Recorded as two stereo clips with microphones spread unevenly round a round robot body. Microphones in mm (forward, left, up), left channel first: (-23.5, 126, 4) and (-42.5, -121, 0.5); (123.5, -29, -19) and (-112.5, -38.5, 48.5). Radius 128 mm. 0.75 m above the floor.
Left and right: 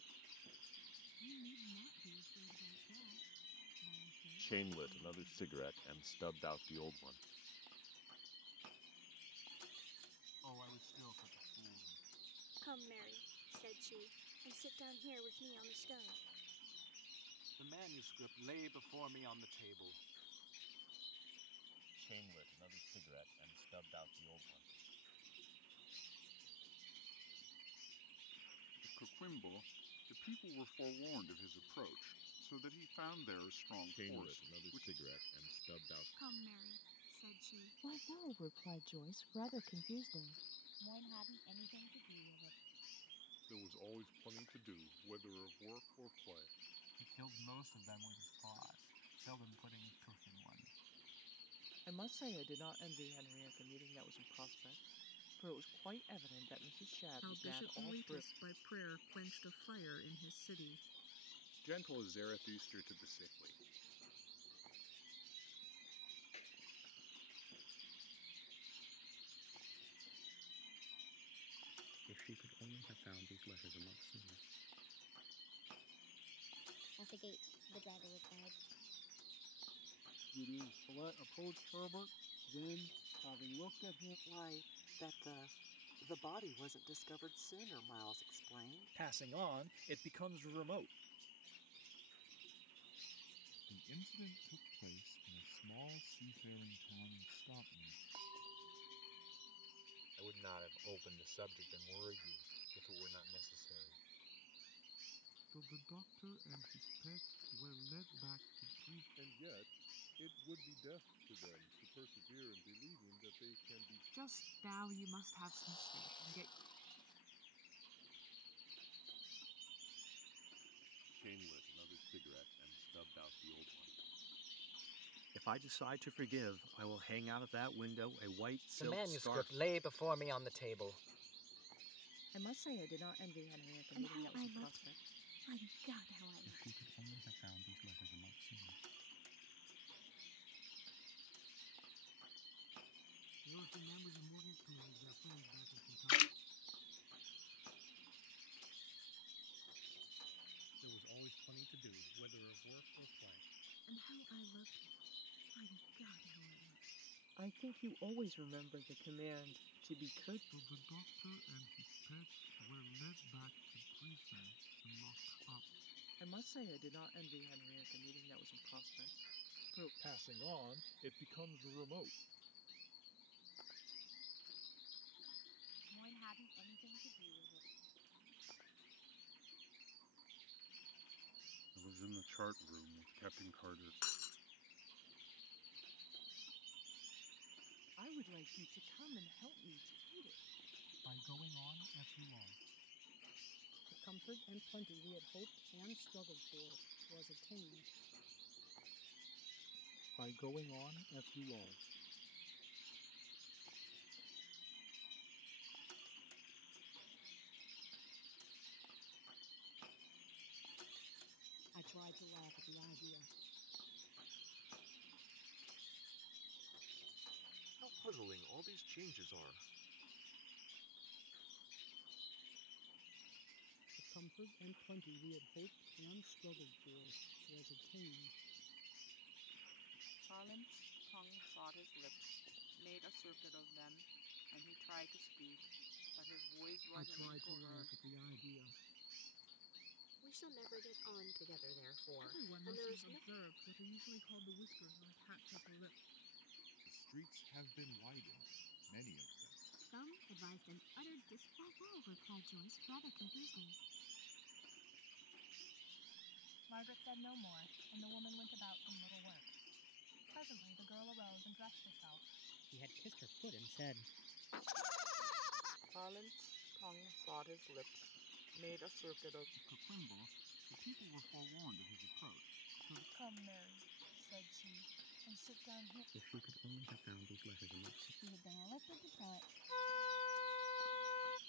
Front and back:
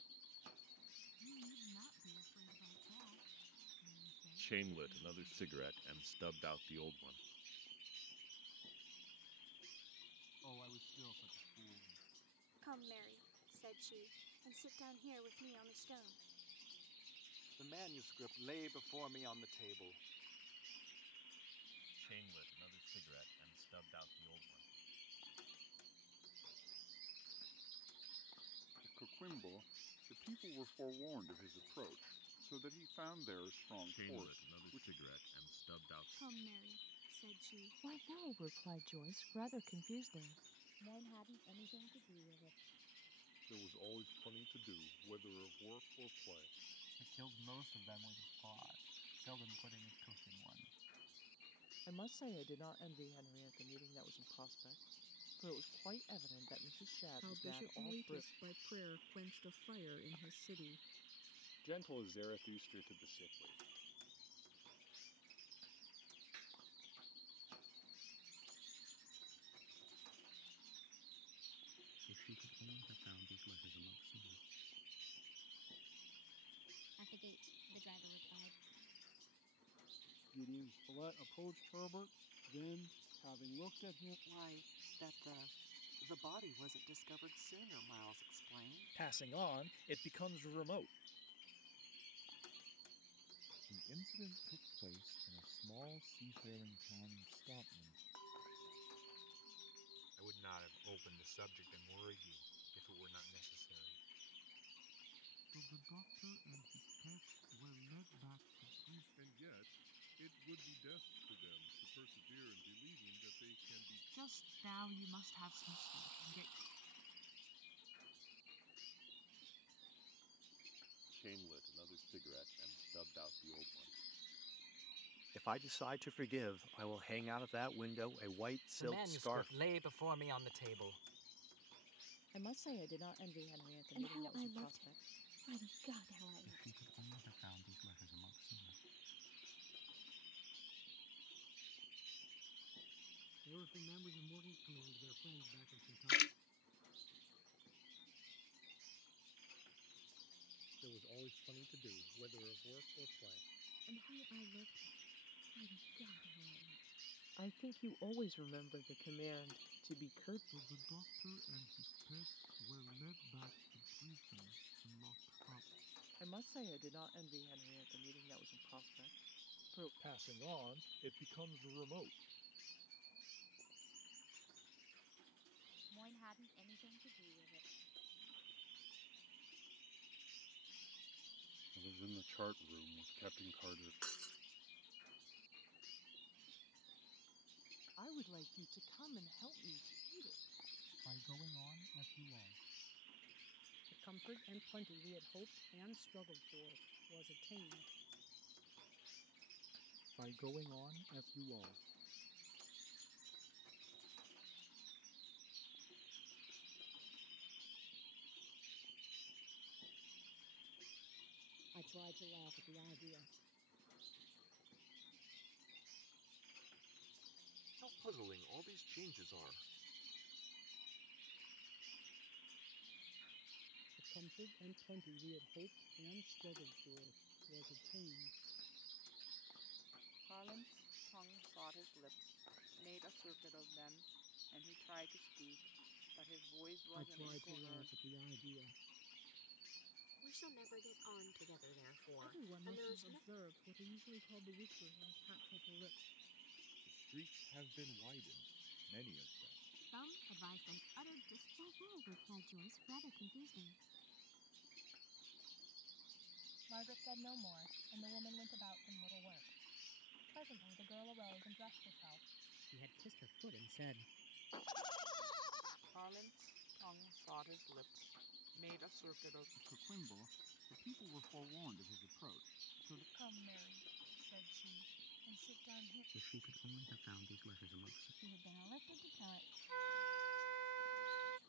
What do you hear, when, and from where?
1.2 s a woman speaking: 25° left
4.4 s a man speaking: 145° left
10.4 s a man speaking: 75° left
12.6 s a woman speaking: 145° right
17.6 s a man speaking: 85° right
22.0 s a man speaking: 165° right
28.8 s a man speaking: 95° left
33.9 s a man speaking: 20° left
36.2 s a woman speaking: 115° right
37.8 s a woman speaking: 55° left
40.8 s a woman speaking: 85° left
43.5 s a man speaking: straight ahead
47.0 s a man speaking: 100° left
51.9 s a woman speaking: straight ahead
57.2 s a woman speaking: 115° left
61.6 s a man speaking: 55° left
66.3 s a clap: 150° left
72.1 s a man speaking: straight behind
77.0 s a woman speaking: 155° left
80.3 s a man speaking: 25° left
84.3 s a woman speaking: 165° left
89.0 s a man speaking: 40° right
93.7 s a man speaking: 105° left
98.2 s a clink: 165° right
100.2 s a man speaking: 165° right
105.5 s a man speaking: straight behind
109.2 s a man speaking: 165° right
114.1 s a woman speaking: 175° right
115.5 s sawing: 160° left
121.1 s a man speaking: 85° right
125.3 s a man speaking: 75° right
128.8 s a man speaking: 170° left
132.3 s a woman speaking: 40° left
133.9 s a woman speaking: 105° right
136.4 s a man speaking: 30° left
143.4 s a man speaking: 90° left
146.1 s a splash: 50° left
150.8 s a man speaking: 80° left
153.9 s a woman speaking: 105° left
157.4 s a woman speaking: 35° right
160.5 s a man speaking: 110° left
166.2 s a woman speaking: 85° left
170.0 s a man speaking: 105° right
175.9 s a woman speaking: 80° left
181.8 s a man speaking: 110° right
184.0 s breaking glass: 95° left
188.0 s a woman speaking: 45° right
191.1 s a man speaking: 80° left
193.9 s a woman speaking: 55° left
200.2 s a man speaking: 125° left
211.7 s a woman speaking: 110° left
217.8 s a man speaking: 135° right
224.0 s a woman speaking: 120° left
230.3 s a woman speaking: 90° left
236.9 s a woman speaking: 120° right
240.2 s a woman speaking: 35° left
242.2 s a woman speaking: 110° left
246.9 s a man speaking: 100° left
249.9 s a woman speaking: 30° left
251.6 s a woman speaking: 110° left
256.7 s a woman speaking: 105° left
262.7 s a man speaking: 135° left
264.5 s laughter: 60° left
265.9 s a woman speaking: 175° right
269.6 s a man speaking: 100° right
273.1 s a woman speaking: 170° right
276.1 s a man speaking: 150° right
278.2 s a woman speaking: 150° left
279.7 s a flute: 155° left